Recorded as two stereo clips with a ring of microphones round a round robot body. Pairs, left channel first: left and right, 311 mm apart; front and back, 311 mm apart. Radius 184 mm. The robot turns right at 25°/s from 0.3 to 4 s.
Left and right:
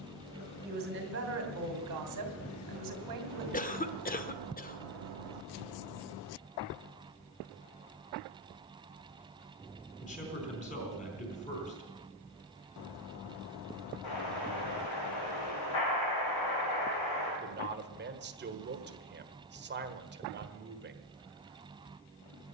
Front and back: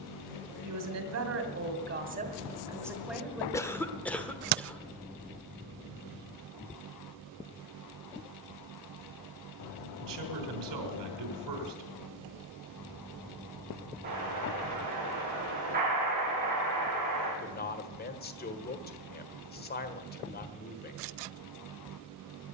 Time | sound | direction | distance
0.6 | a woman speaking | 155° right | 2.5 m
3.5 | a cough | 70° left | 1.2 m
10.0 | a man speaking | 160° left | 4 m
14.0 | an explosion | 115° left | 6 m
17.4 | a man speaking | 50° right | 1.7 m